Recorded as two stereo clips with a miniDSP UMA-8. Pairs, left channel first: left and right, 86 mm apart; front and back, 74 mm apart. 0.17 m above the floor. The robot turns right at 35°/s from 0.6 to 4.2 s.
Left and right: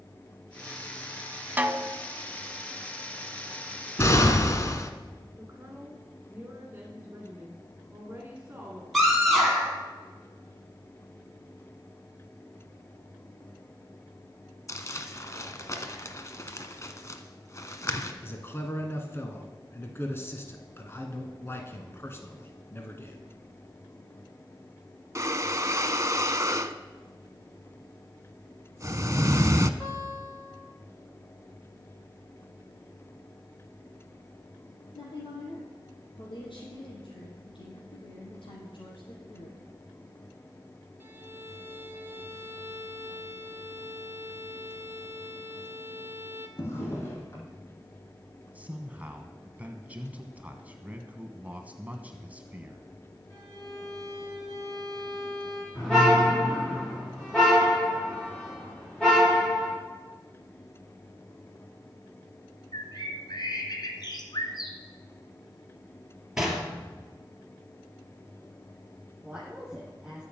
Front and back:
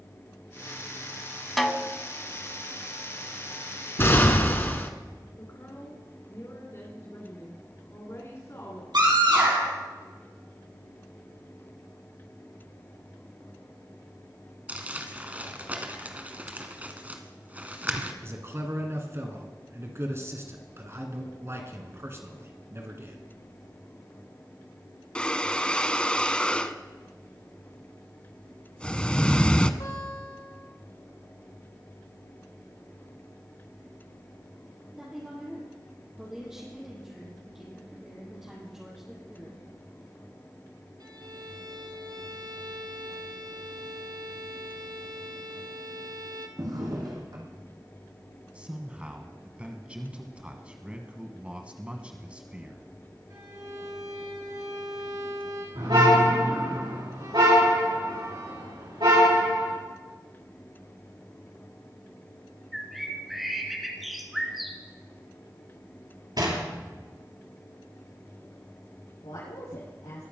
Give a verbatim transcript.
The colonel, nearer than his regiment, already saw what He's a clever enough fellow and a good assistant, but I don't like him personally. Never did. Nothing on her? Believe that she did injure him, giving her during the time of George the Third. Somehow, that gentle touch, Redcoat lost much of his fear. What was it? Asked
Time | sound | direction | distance
1.6 | a snare drum | 90° right | 0.8 m
4.0 | an explosion | 45° left | 1.2 m
5.4 | a woman speaking | 30° right | 2.5 m
8.9 | a scream | straight behind | 5.5 m
14.7 | crumpling | 120° left | 1.2 m
18.2 | a man speaking | 140° left | 2.0 m
25.1 | breathing | 70° right | 0.6 m
29.8 | a guitar | 25° left | 6.5 m
34.9 | a woman speaking | 100° left | 5 m
41.0 | a violin | 155° right | 1.0 m
46.6 | a drawer | 150° left | 3 m
48.5 | a man speaking | 130° right | 1.1 m
53.3 | a violin | 140° left | 3.5 m
55.8 | a car horn | 170° left | 8 m
62.7 | a bird | 95° left | 1.9 m
66.4 | knocking | 175° right | 3.5 m
69.2 | a woman speaking | 10° right | 7 m